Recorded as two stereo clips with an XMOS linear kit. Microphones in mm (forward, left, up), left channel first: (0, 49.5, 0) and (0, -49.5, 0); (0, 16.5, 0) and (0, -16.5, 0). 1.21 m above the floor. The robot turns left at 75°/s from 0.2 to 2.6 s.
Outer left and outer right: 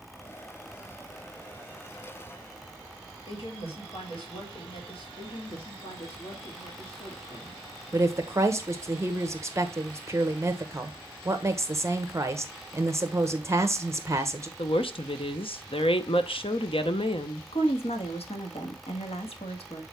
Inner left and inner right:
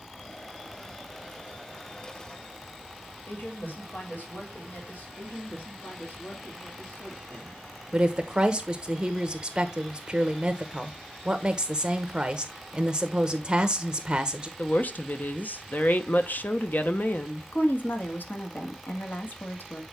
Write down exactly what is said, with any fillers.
Adrian doesn't find us working at this. Adrian doesn't find us working at this sort of thing. But if the Christ which the Hebrews expected was purely mythical, what makes the same Christ in the supposed Tacitus passage? The worst of it is, there ain't much show to get him in. Corny's mother was one of them, and her last words were,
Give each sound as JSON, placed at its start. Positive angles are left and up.
{"t": 3.3, "sound": "a woman speaking", "side_deg": 75, "distance_m": 4.0}
{"t": 5.2, "sound": "a woman speaking", "side_deg": 65, "distance_m": 2.5}
{"t": 7.9, "sound": "a woman speaking", "side_deg": -30, "distance_m": 1.2}
{"t": 14.6, "sound": "a woman speaking", "side_deg": 65, "distance_m": 0.9}
{"t": 17.5, "sound": "a woman speaking", "side_deg": 80, "distance_m": 1.8}